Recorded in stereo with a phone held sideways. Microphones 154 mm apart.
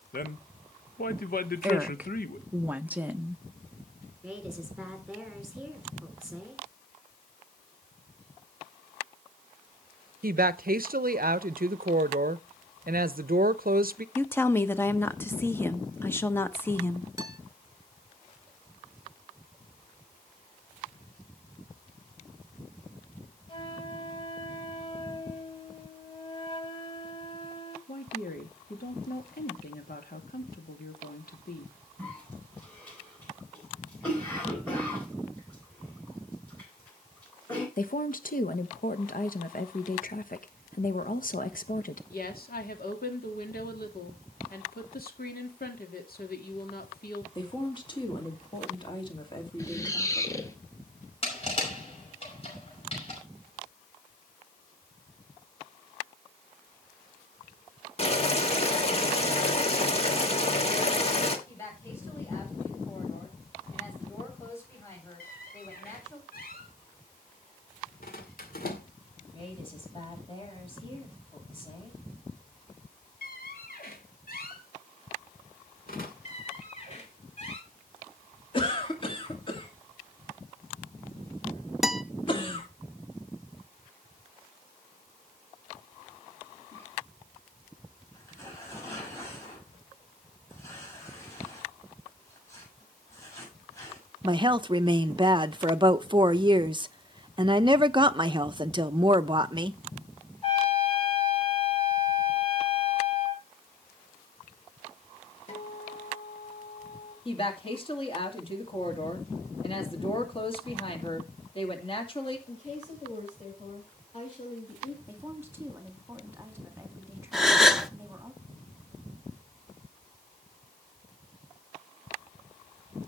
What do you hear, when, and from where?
0.1 s a man speaking: 75° left (ahead or behind), 0.9 m
1.6 s a woman speaking: 10° right (ahead or behind), 0.7 m
4.2 s a woman speaking: 5° right (ahead or behind), 3.5 m
10.2 s a woman speaking: 70° right (ahead or behind), 0.6 m
14.2 s a woman speaking: 15° left (ahead or behind), 0.8 m
17.2 s a guitar: 20° right (ahead or behind), 1.6 m
23.5 s a flute: 35° left (ahead or behind), 1.0 m
27.9 s a woman speaking: 75° left (ahead or behind), 2.5 m
32.0 s a cough: 10° left (ahead or behind), 9 m
37.8 s a woman speaking: 65° left (ahead or behind), 1.1 m
42.1 s a woman speaking: 75° left (ahead or behind), 2 m
47.4 s a woman speaking: 30° left (ahead or behind), 2.5 m
49.6 s a squeak: 20° left (ahead or behind), 1.2 m
51.2 s crushing: 40° left (ahead or behind), 5 m
58.0 s boiling: 40° left (ahead or behind), 1.8 m
61.5 s a woman speaking: 15° left (ahead or behind), 7.5 m
65.2 s a squeak: 75° left (ahead or behind), 2 m
69.3 s a woman speaking: 35° left (ahead or behind), 5 m
73.2 s a squeak: 70° left (ahead or behind), 1.9 m
76.2 s a squeak: 45° left (ahead or behind), 2.5 m
78.5 s a cough: 35° left (ahead or behind), 2 m
81.8 s a guitar: centre (ahead or behind), 0.7 m
86.7 s a cough: 20° left (ahead or behind), 9.5 m
88.1 s tearing paper: 20° left (ahead or behind), 7 m
94.2 s a woman speaking: 30° right (ahead or behind), 0.6 m
100.4 s a trumpet: 40° left (ahead or behind), 5.5 m
105.5 s a guitar: 50° left (ahead or behind), 4 m
107.2 s a woman speaking: 35° left (ahead or behind), 2.5 m
112.5 s a woman speaking: 40° left (ahead or behind), 6 m
115.1 s a woman speaking: 15° right (ahead or behind), 2 m
117.3 s a gasp: centre (ahead or behind), 0.8 m